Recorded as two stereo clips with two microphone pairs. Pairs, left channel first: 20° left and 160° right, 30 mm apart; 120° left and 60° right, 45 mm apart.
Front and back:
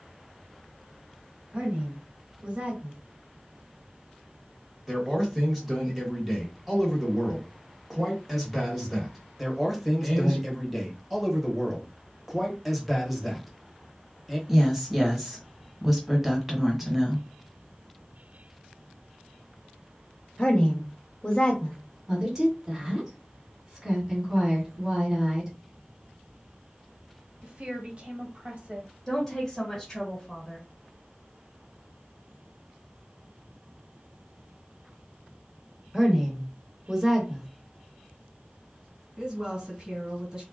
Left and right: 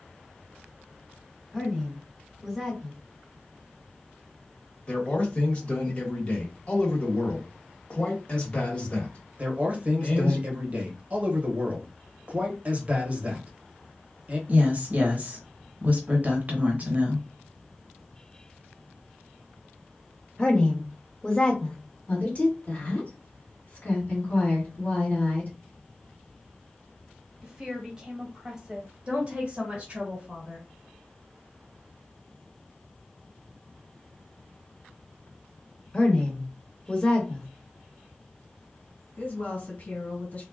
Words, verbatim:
Her name was Agnes. There are things done every day, all over the world, quite as bad as that. There are things and done every day, all over the world, quite as bad as that. And yes, yes, whispered Doctor Martineau. Her name was Agnes. Mother did that? Scrap inquired, wide-eyed. Fear became oppressive. Don't take so much trouble, Father. Her name was Agnes. It is well, said Pierrot with a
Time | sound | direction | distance
1.5 | a woman speaking | 155° right | 1.5 m
4.9 | a man speaking | 125° left | 1.2 m
9.4 | a man speaking | 80° right | 1.0 m
14.5 | a woman speaking | 85° right | 1.1 m
20.4 | a woman speaking | 60° left | 0.9 m
22.1 | a woman speaking | 135° left | 1.7 m
27.4 | a woman speaking | 130° right | 1.4 m
29.1 | a woman speaking | 55° right | 1.5 m
35.9 | a woman speaking | 140° left | 1.1 m
39.2 | a woman speaking | 145° left | 1.8 m